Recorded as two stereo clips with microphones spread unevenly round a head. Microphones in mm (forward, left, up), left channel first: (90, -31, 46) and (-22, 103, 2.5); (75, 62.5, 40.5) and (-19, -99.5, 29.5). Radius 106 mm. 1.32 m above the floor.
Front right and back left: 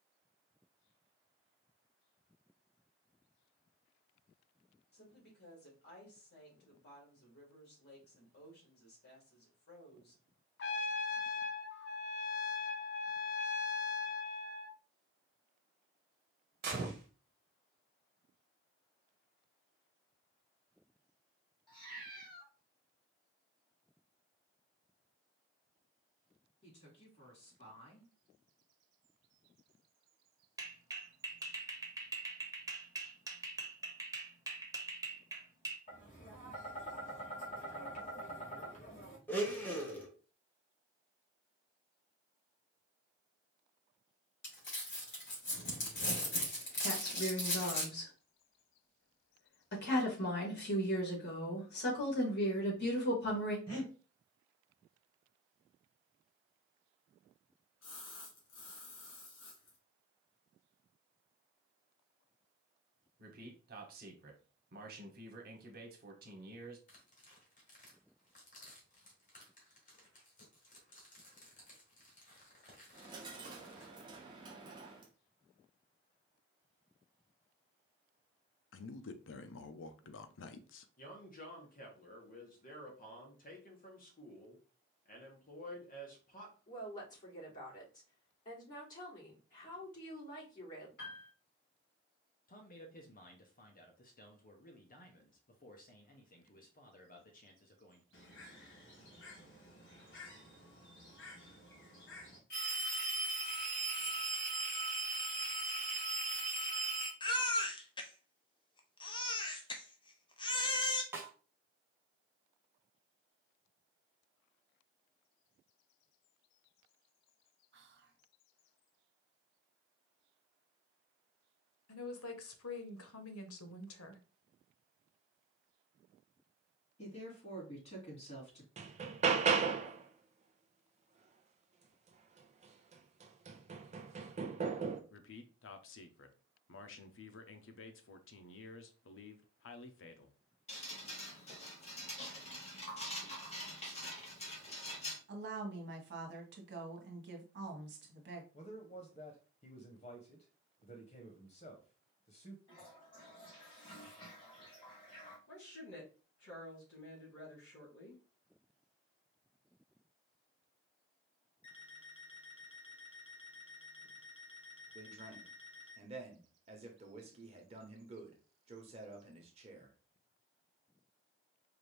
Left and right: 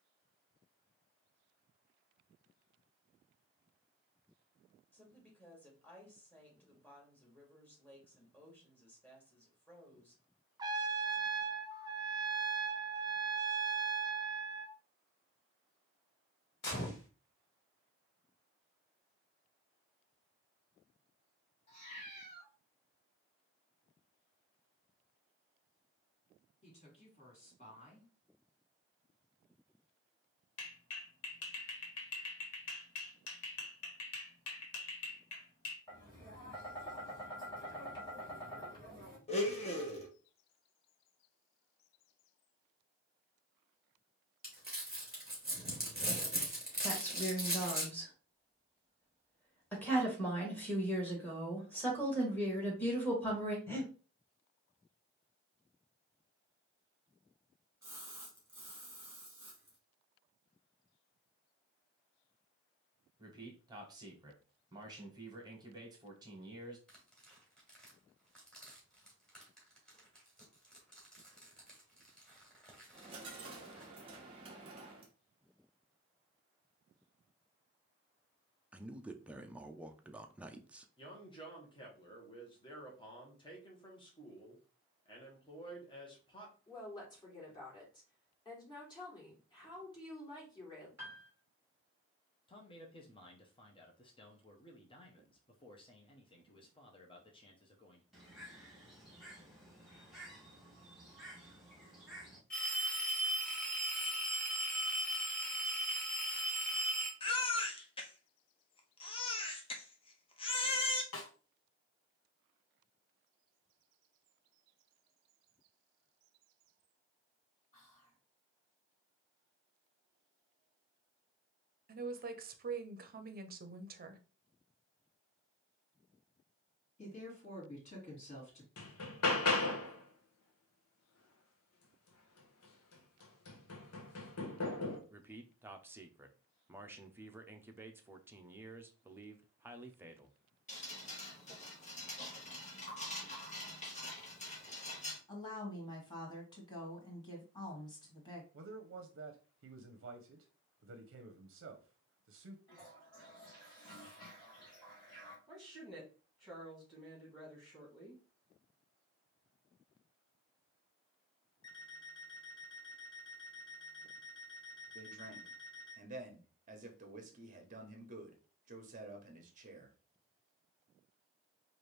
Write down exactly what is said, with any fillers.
Simply because if ice sank to the bottoms of rivers, lakes, and oceans as fast as it froze, he took you for a spy? Cats rearing dogs. A cat of mine a few years ago suckled and reared a beautiful Pomeranian. Repeat, top secret. Martian fever incubates fourteen years. I knew that Barrymore walked about nights. Young John Kepler was thereupon taken from school and employed as pot... Well, let's forget about it. And now tell me, how do you like uranium? Tom made up his mind to find out if the stones were really diamonds before saying anything to his father about the chances of going... And it was like spring coming into winter. He therefore betook himself to... Repeat, top secret. Martian fever incubates fourteen years, believed highly fatal. Allow me, my father, to go and give alms to the beggar. Whether it was that he was invited, or that he came of himself, the soup... Why shouldn't it? Charles demanded rather shortly. They drank, and then, as if the whiskey had done him good, Joe sat up in his chair.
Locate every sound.
4.9 s a woman speaking: 20° right, 2.5 m
10.6 s a trumpet: 60° right, 0.6 m
16.6 s a gunshot: 105° left, 1.7 m
21.7 s a cat meowing: 5° left, 1.9 m
26.6 s a woman speaking: 5° left, 3 m
30.6 s a clap: 55° left, 1.4 m
35.9 s tapping: 10° right, 1.8 m
39.3 s a blender: 15° left, 1.0 m
44.4 s crumpling: 35° right, 3 m
46.8 s a woman speaking: 20° right, 2 m
53.7 s breathing: 15° right, 3 m
57.8 s a splash: 40° right, 1.9 m
63.2 s a man speaking: 170° left, 1.2 m
66.9 s tearing paper: 25° right, 1.9 m
72.9 s a dropped coin: 155° right, 0.7 m
78.7 s a man speaking: 35° right, 0.5 m
81.0 s a man speaking: 5° right, 1.4 m
86.7 s a woman speaking: 5° right, 3 m
91.0 s a piano: 40° right, 1.9 m
92.5 s a man speaking: 5° right, 0.9 m
98.1 s a bird: 30° right, 2 m
102.5 s a phone ringing: 25° right, 1.5 m
107.2 s a baby crying: straight ahead, 0.7 m
111.1 s a snare drum: 55° left, 1.3 m
117.7 s whispering: 115° left, 1.5 m
121.9 s a woman speaking: 75° right, 0.7 m
127.0 s a woman speaking: 5° left, 3 m
128.8 s hammering: 75° left, 0.7 m
135.1 s a man speaking: 45° right, 0.7 m
140.7 s dripping: 5° left, 1.7 m
145.3 s a woman speaking: 130° left, 1.4 m
148.5 s a man speaking: 115° right, 0.7 m
152.7 s a toilet flushing: 5° right, 1.9 m
155.5 s a woman speaking: 30° right, 2.5 m
161.6 s an alarm clock: 5° right, 1.6 m
164.9 s a man speaking: 175° right, 0.9 m